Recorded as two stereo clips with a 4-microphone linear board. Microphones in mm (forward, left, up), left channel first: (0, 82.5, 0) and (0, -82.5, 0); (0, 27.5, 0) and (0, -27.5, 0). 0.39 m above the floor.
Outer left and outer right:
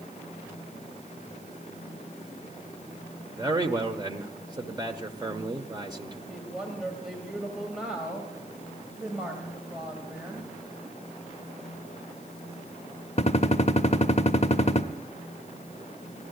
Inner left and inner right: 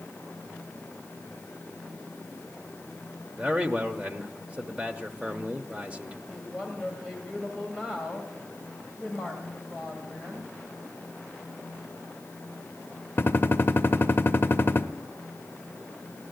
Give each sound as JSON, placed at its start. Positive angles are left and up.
{"t": 3.4, "sound": "a man speaking", "side_deg": -25, "distance_m": 0.9}
{"t": 6.3, "sound": "a woman speaking", "side_deg": 0, "distance_m": 2.0}
{"t": 13.2, "sound": "a gunshot", "side_deg": 40, "distance_m": 0.6}